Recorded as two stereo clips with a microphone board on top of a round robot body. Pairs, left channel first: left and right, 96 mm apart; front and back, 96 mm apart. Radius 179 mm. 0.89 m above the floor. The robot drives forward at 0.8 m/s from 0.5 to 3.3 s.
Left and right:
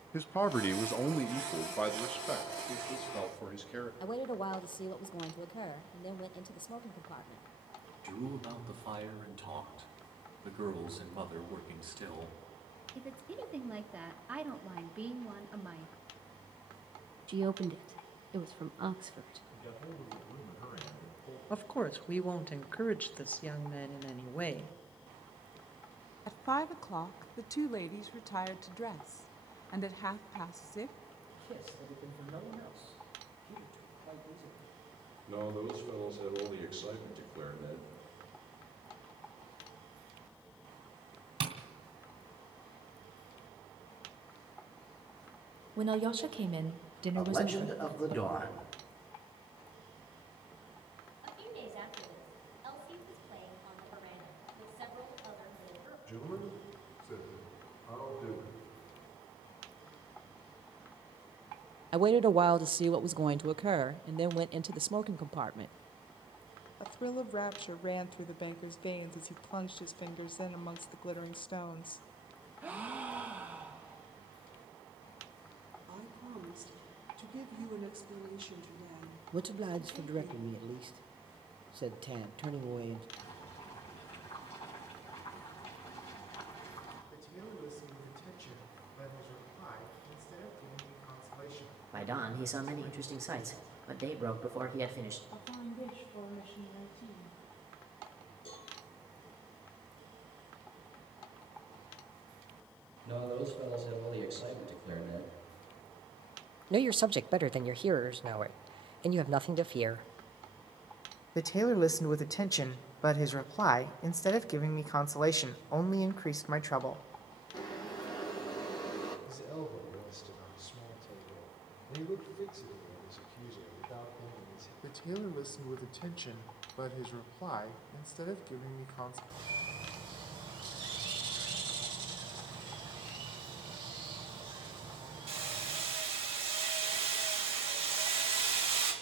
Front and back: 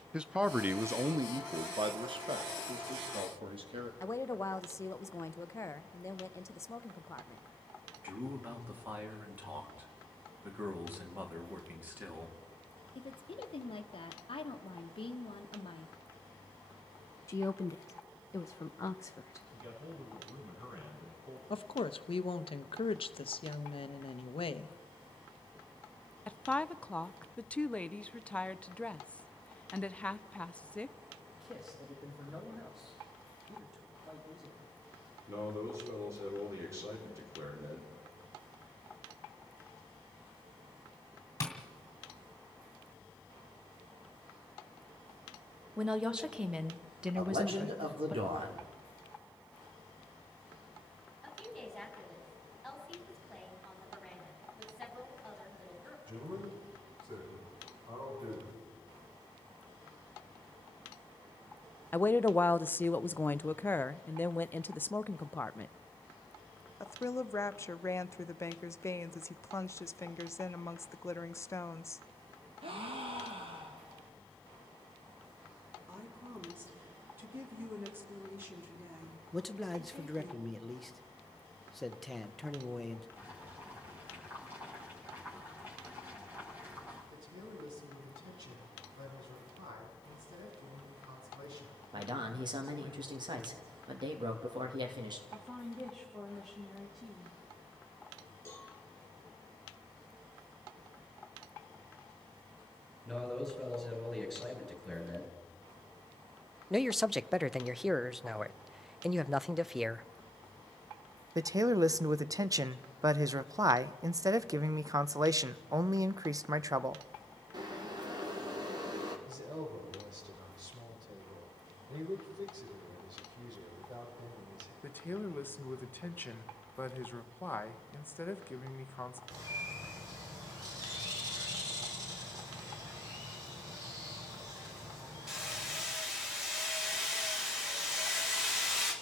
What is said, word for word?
His poverty was only equaled by the respect which was felt for his character. I waited a while to see what was going to occur, and then went into the smoking compartment. Drew about the fire and talked, the girls and mother working still. If it's anything like that, I don't mind being one of mine. She opened it. It was from Oxford. Of course, we won't encourage this young man in any way. At five o'clock, the two ladies retired to dress, and at half past six, kiss that had been for no one else. We took it quite easily. No, those fellows had all the excitement, declared Ned. When Alyosha came in, dinner was in the Legend of the Dawn. A few days after this, Elsie was playing on the veranda with several other little girls. Gentlemen, said, I'll do it. I waited a while to see what was going to occur, and then went into the smoking compartment. A thrill of rapture ran through the banker's veins as he plunged his fingers in amongst the glittering stones. To give you an explanation to Nan. Much obliged for directing me, at least, said Tad, turning away. But Taylor received attention, but was replied instead of giving consolation. By dawn, he saw many interesting sights, but day broke before he had finished. A fine dish for a missionary tea. No, those fellows had all the excitement, declared Ned. Know your subject better than your hearers know it, and you have nothing to fear. The tailor listened with attention, but his reply, instead of giving me consolation, only increased my trouble. His elbow rested on a small table, and he looked fixedly at his accuser without bending his head. The tailor listened with attention, but his reply, instead of giving me consolation,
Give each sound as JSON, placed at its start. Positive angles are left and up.
{"t": 0.1, "sound": "a man speaking", "azimuth_deg": 110, "distance_m": 0.9}
{"t": 4.0, "sound": "a woman speaking", "azimuth_deg": 60, "distance_m": 0.9}
{"t": 8.0, "sound": "a man speaking", "azimuth_deg": -110, "distance_m": 3.0}
{"t": 12.9, "sound": "a woman speaking", "azimuth_deg": -15, "distance_m": 1.1}
{"t": 17.3, "sound": "a woman speaking", "azimuth_deg": -55, "distance_m": 0.6}
{"t": 19.5, "sound": "a man speaking", "azimuth_deg": 125, "distance_m": 6.0}
{"t": 21.5, "sound": "a woman speaking", "azimuth_deg": 15, "distance_m": 0.9}
{"t": 26.3, "sound": "a woman speaking", "azimuth_deg": 70, "distance_m": 0.8}
{"t": 31.3, "sound": "a man speaking", "azimuth_deg": -95, "distance_m": 2.5}
{"t": 35.3, "sound": "a man speaking", "azimuth_deg": -120, "distance_m": 3.5}
{"t": 41.4, "sound": "tapping", "azimuth_deg": -65, "distance_m": 2.0}
{"t": 45.8, "sound": "a woman speaking", "azimuth_deg": -100, "distance_m": 1.3}
{"t": 47.1, "sound": "a man speaking", "azimuth_deg": 160, "distance_m": 3.0}
{"t": 51.2, "sound": "a woman speaking", "azimuth_deg": -90, "distance_m": 6.5}
{"t": 56.1, "sound": "a man speaking", "azimuth_deg": 155, "distance_m": 8.0}
{"t": 61.9, "sound": "a woman speaking", "azimuth_deg": -65, "distance_m": 0.5}
{"t": 66.8, "sound": "a woman speaking", "azimuth_deg": 60, "distance_m": 0.7}
{"t": 72.6, "sound": "a gasp", "azimuth_deg": -165, "distance_m": 2.5}
{"t": 75.9, "sound": "a woman speaking", "azimuth_deg": -115, "distance_m": 3.0}
{"t": 79.3, "sound": "a man speaking", "azimuth_deg": -90, "distance_m": 1.1}
{"t": 83.2, "sound": "boiling", "azimuth_deg": 110, "distance_m": 5.0}
{"t": 87.1, "sound": "a man speaking", "azimuth_deg": 150, "distance_m": 9.5}
{"t": 91.9, "sound": "a man speaking", "azimuth_deg": -145, "distance_m": 1.9}
{"t": 95.3, "sound": "a woman speaking", "azimuth_deg": 90, "distance_m": 2.0}
{"t": 98.5, "sound": "a cowbell", "azimuth_deg": 65, "distance_m": 4.0}
{"t": 103.0, "sound": "a man speaking", "azimuth_deg": -90, "distance_m": 8.5}
{"t": 106.7, "sound": "a man speaking", "azimuth_deg": -95, "distance_m": 0.5}
{"t": 111.3, "sound": "a man speaking", "azimuth_deg": 135, "distance_m": 0.8}
{"t": 117.5, "sound": "boiling", "azimuth_deg": 135, "distance_m": 2.0}
{"t": 119.3, "sound": "a man speaking", "azimuth_deg": 140, "distance_m": 5.0}
{"t": 124.8, "sound": "a man speaking", "azimuth_deg": 65, "distance_m": 1.3}
{"t": 129.3, "sound": "a bird", "azimuth_deg": -130, "distance_m": 3.5}
{"t": 135.3, "sound": "hammering", "azimuth_deg": -95, "distance_m": 3.5}